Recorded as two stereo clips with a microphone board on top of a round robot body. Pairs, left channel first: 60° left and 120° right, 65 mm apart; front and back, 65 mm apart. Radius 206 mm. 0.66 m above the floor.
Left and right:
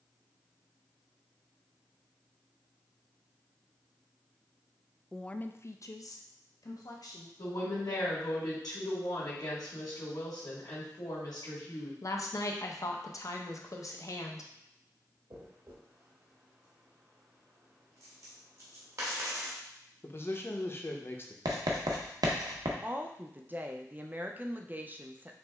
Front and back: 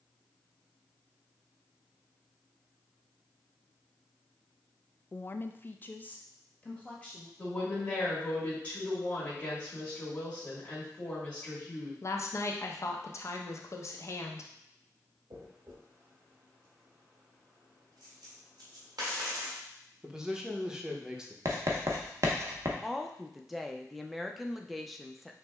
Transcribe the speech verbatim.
Warman features complexion. The women there voted two to one against Mister Wilson and for Mister Hughes. Last night I thought the time was close at hand. The position of the ship makes the... All through the day, the American legation sent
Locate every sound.
5.1 s a woman speaking: 25° right, 0.5 m; by 7.3 s 70° left, 1.4 m
7.4 s a woman speaking: 65° left, 1.9 m
12.0 s a woman speaking: 35° left, 0.9 m
15.3 s a dropped coin: 160° right, 1.6 m
20.0 s a man speaking: 100° left, 1.0 m
21.4 s writing: 135° right, 0.8 m
22.8 s a woman speaking: 95° right, 0.8 m